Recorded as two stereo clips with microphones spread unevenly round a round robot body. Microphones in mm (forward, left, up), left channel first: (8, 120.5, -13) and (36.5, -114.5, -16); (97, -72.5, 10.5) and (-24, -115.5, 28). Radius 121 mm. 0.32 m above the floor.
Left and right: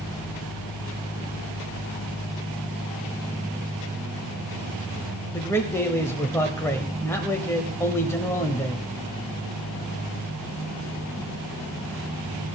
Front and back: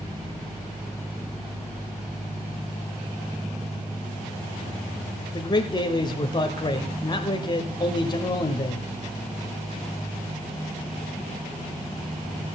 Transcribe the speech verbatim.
The Great dailies were thought great, not wicked, only general and vague.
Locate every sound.
5.3 s a man speaking: 25° left, 1.0 m